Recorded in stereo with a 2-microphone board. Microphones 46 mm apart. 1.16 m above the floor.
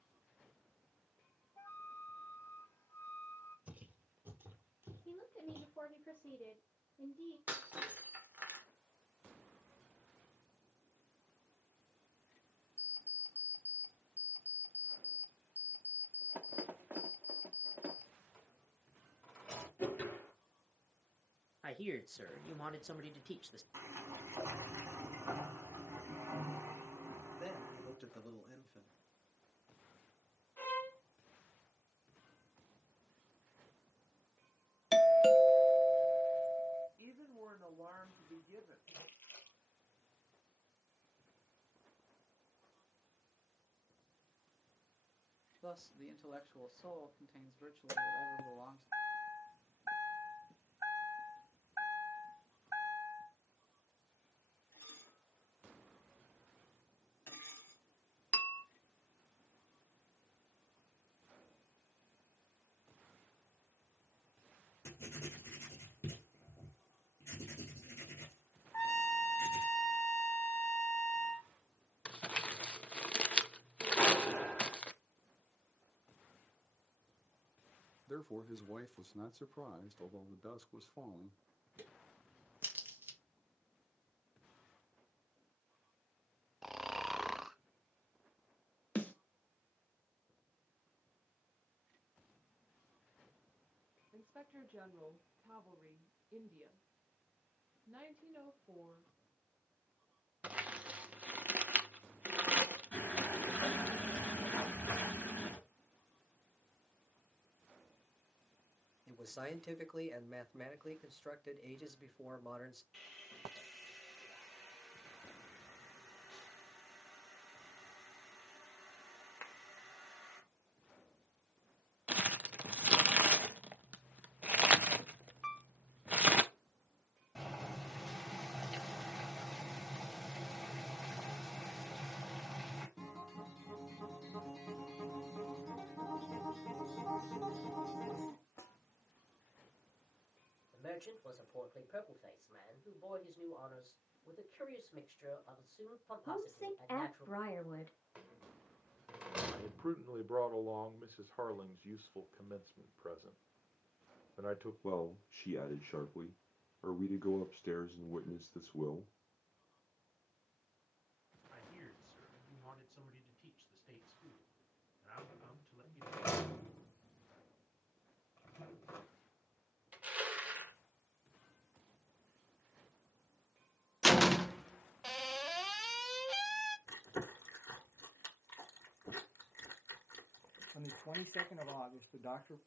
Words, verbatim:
He looked at me before he proceeded. Indeed. I hear it, sir. You wanted somebody to teach this. Then he looked at the little infant. Even were an alarm to be given. Thus, the intellectual soul contains virtually whatever belongs to it. Therefore, his wife was not surprised, although the dusk was falling. Inspector General, Cavalry, India, nineteen oh four. It was scientifically and mathematically constructed ages before modern. The merchant was a portly, purple-faced man who bore his new honors with a curious mixture of assumed pomposity and natural... Briarwood. I had prudently brought along Missus Harling's useful commencement present. Then I took... Well, she added sharply, are we to go upstairs and witness this will? I hear it, sir. You wanted somebody to teach the state school. And I've come to let you know. On the twenty-second of August, the doctor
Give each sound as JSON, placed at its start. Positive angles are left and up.
{"t": 1.6, "sound": "a flute", "side_deg": 60, "distance_m": 0.6}
{"t": 3.7, "sound": "footsteps", "side_deg": -30, "distance_m": 1.5}
{"t": 5.0, "sound": "a woman speaking", "side_deg": 40, "distance_m": 2.5}
{"t": 7.5, "sound": "breaking glass", "side_deg": -35, "distance_m": 1.8}
{"t": 12.8, "sound": "an alarm clock", "side_deg": -40, "distance_m": 1.0}
{"t": 18.3, "sound": "a rattle", "side_deg": 20, "distance_m": 4.0}
{"t": 19.8, "sound": "a whoosh", "side_deg": 45, "distance_m": 4.0}
{"t": 21.6, "sound": "a man speaking", "side_deg": 5, "distance_m": 1.1}
{"t": 23.7, "sound": "a sliding door", "side_deg": -85, "distance_m": 2.0}
{"t": 27.3, "sound": "a man speaking", "side_deg": 10, "distance_m": 2.0}
{"t": 30.6, "sound": "a violin", "side_deg": 40, "distance_m": 1.9}
{"t": 34.9, "sound": "a doorbell", "side_deg": 5, "distance_m": 0.6}
{"t": 37.0, "sound": "a woman speaking", "side_deg": -55, "distance_m": 2.5}
{"t": 38.9, "sound": "crumpling", "side_deg": 50, "distance_m": 4.5}
{"t": 45.6, "sound": "a man speaking", "side_deg": 15, "distance_m": 1.4}
{"t": 47.9, "sound": "a chime", "side_deg": -75, "distance_m": 1.1}
{"t": 54.7, "sound": "dishes clattering", "side_deg": 55, "distance_m": 2.0}
{"t": 58.3, "sound": "a bell", "side_deg": 30, "distance_m": 0.8}
{"t": 64.8, "sound": "writing", "side_deg": 65, "distance_m": 2.5}
{"t": 68.7, "sound": "a trumpet", "side_deg": 75, "distance_m": 2.0}
{"t": 72.0, "sound": "crumpling", "side_deg": 20, "distance_m": 0.5}
{"t": 74.0, "sound": "an explosion", "side_deg": 25, "distance_m": 4.0}
{"t": 78.1, "sound": "a man speaking", "side_deg": 0, "distance_m": 0.7}
{"t": 81.8, "sound": "a crack", "side_deg": -50, "distance_m": 2.0}
{"t": 86.6, "sound": "snoring", "side_deg": -5, "distance_m": 0.5}
{"t": 89.0, "sound": "a snare drum", "side_deg": 35, "distance_m": 1.5}
{"t": 94.1, "sound": "a woman speaking", "side_deg": -25, "distance_m": 1.4}
{"t": 100.4, "sound": "crumpling", "side_deg": -30, "distance_m": 0.8}
{"t": 102.9, "sound": "breathing", "side_deg": 35, "distance_m": 4.0}
{"t": 109.1, "sound": "a man speaking", "side_deg": 0, "distance_m": 1.3}
{"t": 112.9, "sound": "sawing", "side_deg": 5, "distance_m": 4.0}
{"t": 119.4, "sound": "a clap", "side_deg": 55, "distance_m": 1.6}
{"t": 122.1, "sound": "crumpling", "side_deg": -30, "distance_m": 0.7}
{"t": 125.4, "sound": "a piano", "side_deg": 0, "distance_m": 0.6}
{"t": 127.3, "sound": "boiling", "side_deg": 0, "distance_m": 5.0}
{"t": 133.0, "sound": "a guitar", "side_deg": -5, "distance_m": 3.0}
{"t": 138.6, "sound": "a snare drum", "side_deg": 75, "distance_m": 1.4}
{"t": 140.7, "sound": "a man speaking", "side_deg": 10, "distance_m": 4.5}
{"t": 146.3, "sound": "a woman speaking", "side_deg": 55, "distance_m": 1.3}
{"t": 148.2, "sound": "a rattle", "side_deg": -25, "distance_m": 1.1}
{"t": 149.5, "sound": "a man speaking", "side_deg": -45, "distance_m": 1.1}
{"t": 154.8, "sound": "a man speaking", "side_deg": 60, "distance_m": 0.7}
{"t": 161.5, "sound": "a man speaking", "side_deg": 0, "distance_m": 5.0}
{"t": 165.2, "sound": "a rattle", "side_deg": 70, "distance_m": 2.0}
{"t": 169.9, "sound": "crushing", "side_deg": -30, "distance_m": 0.9}
{"t": 174.0, "sound": "a door slam", "side_deg": 5, "distance_m": 0.5}
{"t": 176.9, "sound": "chewing", "side_deg": 60, "distance_m": 1.7}
{"t": 180.7, "sound": "a man speaking", "side_deg": 60, "distance_m": 1.4}